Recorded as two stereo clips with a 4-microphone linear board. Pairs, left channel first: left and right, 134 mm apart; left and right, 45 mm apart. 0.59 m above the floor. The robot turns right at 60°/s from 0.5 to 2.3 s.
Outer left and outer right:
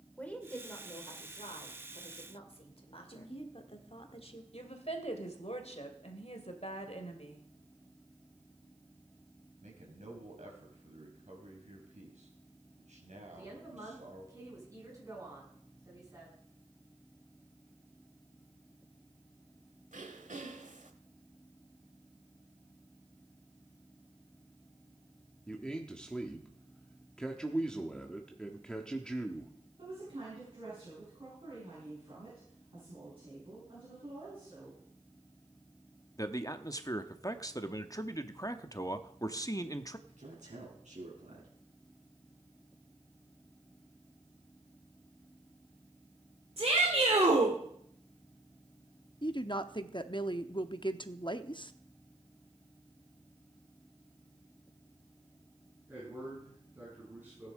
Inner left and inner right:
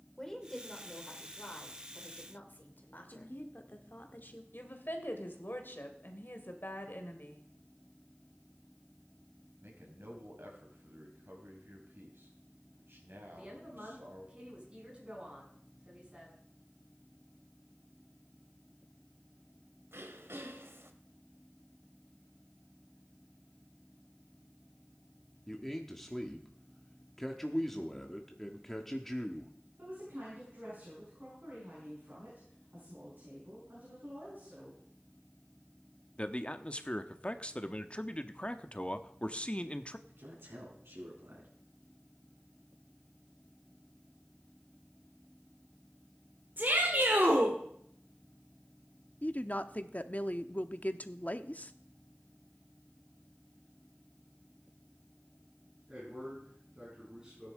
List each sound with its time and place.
0.2 s a woman speaking: 15° left, 2.5 m; by 3.3 s 120° left, 2.5 m
3.1 s a woman speaking: 50° left (ahead or behind), 1.5 m
4.5 s a woman speaking: 60° left (ahead or behind), 2.0 m
9.6 s a man speaking: 70° right (ahead or behind), 4 m
13.2 s a woman speaking: 25° right (ahead or behind), 6 m
19.9 s throat clearing: 90° right, 1.2 m
25.5 s a man speaking: 5° left (ahead or behind), 1.1 m
29.8 s a woman speaking: 45° right (ahead or behind), 6 m
36.2 s a man speaking: 30° left (ahead or behind), 0.7 m
40.1 s a man speaking: 75° right (ahead or behind), 5.5 m
46.6 s a shout: 55° right (ahead or behind), 1.9 m
49.2 s a woman speaking: 40° left (ahead or behind), 0.7 m
55.9 s a man speaking: 15° right (ahead or behind), 7 m